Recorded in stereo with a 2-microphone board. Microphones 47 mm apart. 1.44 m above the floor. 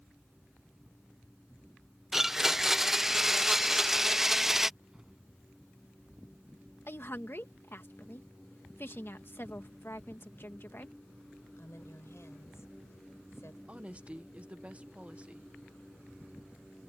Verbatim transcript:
Are you hungry? Asked Billy, fishing out several fragments of gingerbread. I'm in your hands, said. Honesty is the best policy.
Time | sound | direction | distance
2.1 | a blender | 10° right (ahead or behind) | ?
4.8 | a whoosh | 15° right (ahead or behind) | ?
6.9 | a woman speaking | 55° left (ahead or behind) | ?
11.6 | a woman speaking | 85° left | ?
13.7 | a woman speaking | 30° right (ahead or behind) | ?